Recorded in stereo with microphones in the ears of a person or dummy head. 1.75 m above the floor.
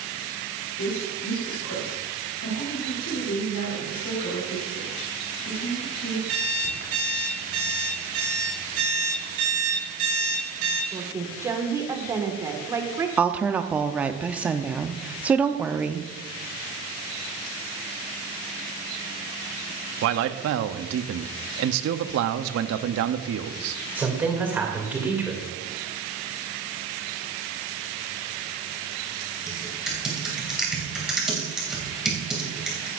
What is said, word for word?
is Jesus Christ. And all you need to do now is just let go of this thing. You need to I'll turn up all right by sundown, so don't worry. Twilight fell and deepened, and still the plows went up and down the fields. Something has happened to Dietrich.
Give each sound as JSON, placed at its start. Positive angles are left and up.
{"t": 0.8, "sound": "a woman speaking", "side_deg": 75, "distance_m": 5.0}
{"t": 6.3, "sound": "an alarm clock", "side_deg": -70, "distance_m": 5.5}
{"t": 10.9, "sound": "a woman speaking", "side_deg": -15, "distance_m": 1.9}
{"t": 13.2, "sound": "a woman speaking", "side_deg": -10, "distance_m": 0.8}
{"t": 20.0, "sound": "a man speaking", "side_deg": -70, "distance_m": 0.9}
{"t": 23.9, "sound": "a woman speaking", "side_deg": -10, "distance_m": 2.5}
{"t": 29.5, "sound": "typing on a keyboard", "side_deg": -5, "distance_m": 3.0}